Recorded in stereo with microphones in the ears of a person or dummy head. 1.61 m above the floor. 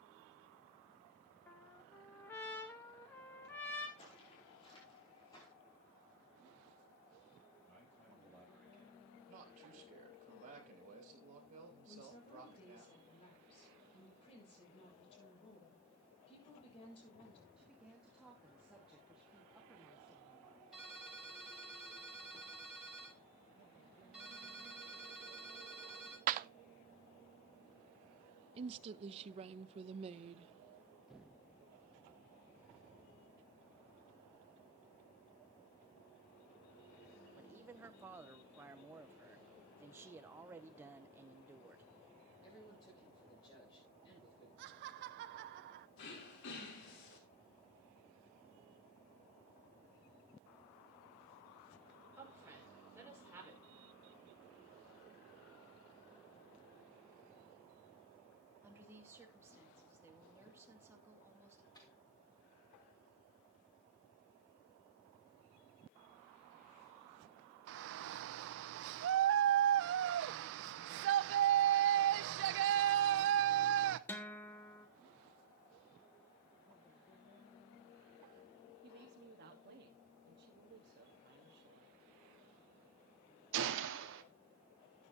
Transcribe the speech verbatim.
Not too scared. Come back anyway, said Lockville himself, dropped the hat. When the prince had not returned home, people began to wonder. She began to talk on a subject which came uppermost in her mind. Instantly she rang for the maid. But even her father required more of her than she had already done and endured. Everyone took him for the judge, and with good reason. Up, friend, let us have it. Under these circumstances, they will nurse and suckle almost up.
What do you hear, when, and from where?
1.5 s a trumpet: 15° left (ahead or behind), 0.9 m
4.0 s footsteps: 30° left (ahead or behind), 6 m; by 5.5 s 20° left (ahead or behind), 6 m
7.6 s a man speaking: 10° left (ahead or behind), 8 m
9.3 s a man speaking: 45° right (ahead or behind), 5.5 m
11.9 s a woman speaking: 30° left (ahead or behind), 6.5 m
17.6 s a woman speaking: 5° right (ahead or behind), 1.5 m
20.7 s a ringtone: 5° right (ahead or behind), 7.5 m
26.3 s a clap: 45° right (ahead or behind), 0.5 m
28.6 s a woman speaking: 35° right (ahead or behind), 0.6 m
31.1 s an explosion: 5° right (ahead or behind), 0.6 m
37.4 s a man speaking: 10° right (ahead or behind), 0.7 m
42.4 s a man speaking: 20° left (ahead or behind), 7 m
44.6 s laughter: 55° right (ahead or behind), 0.7 m
46.0 s throat clearing: 65° left (ahead or behind), 3 m
52.2 s a woman speaking: 15° right (ahead or behind), 5 m
58.6 s a woman speaking: 15° right (ahead or behind), 2 m
61.8 s a microwave: 25° left (ahead or behind), 2.5 m
67.7 s a shout: 55° right (ahead or behind), 0.8 m
74.1 s a guitar: 15° left (ahead or behind), 1.5 m
78.8 s a woman speaking: 50° right (ahead or behind), 1.2 m
83.5 s a gunshot: 70° right (ahead or behind), 1.4 m